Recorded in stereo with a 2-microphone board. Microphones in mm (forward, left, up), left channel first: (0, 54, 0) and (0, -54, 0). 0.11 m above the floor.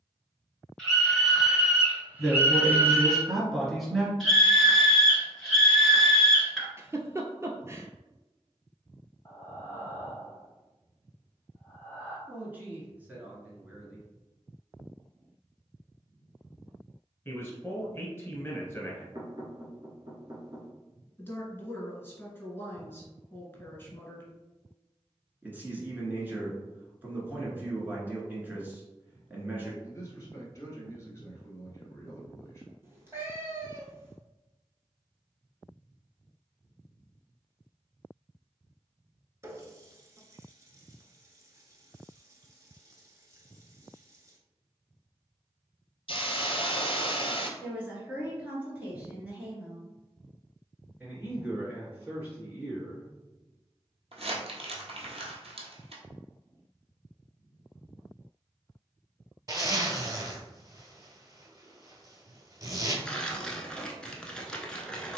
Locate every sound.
0.8 s a scream: 5° left (ahead or behind), 1.3 m; by 3.2 s 30° right (ahead or behind), 1.3 m
2.2 s a man speaking: centre (ahead or behind), 1.4 m
4.2 s a scream: 5° left (ahead or behind), 1.5 m
6.8 s a giggle: 25° right (ahead or behind), 0.6 m
9.2 s breathing: 20° left (ahead or behind), 1.9 m
12.3 s a man speaking: 15° right (ahead or behind), 1.3 m
17.2 s a man speaking: 15° left (ahead or behind), 1.1 m
19.1 s knocking: 40° right (ahead or behind), 1.4 m
21.2 s a woman speaking: 20° left (ahead or behind), 1.3 m
25.4 s a man speaking: 20° right (ahead or behind), 1.2 m
29.8 s a man speaking: 25° left (ahead or behind), 1.4 m
32.8 s a cat meowing: 20° right (ahead or behind), 1.6 m
39.4 s a running tap: 30° right (ahead or behind), 0.9 m
46.1 s a hiss: 60° left (ahead or behind), 0.7 m
47.6 s a woman speaking: 15° right (ahead or behind), 1.7 m
51.0 s a man speaking: 20° right (ahead or behind), 1.9 m
54.1 s crumpling: 65° right (ahead or behind), 1.1 m
59.5 s a zipper: 35° right (ahead or behind), 1.1 m
63.0 s tearing paper: 10° left (ahead or behind), 0.7 m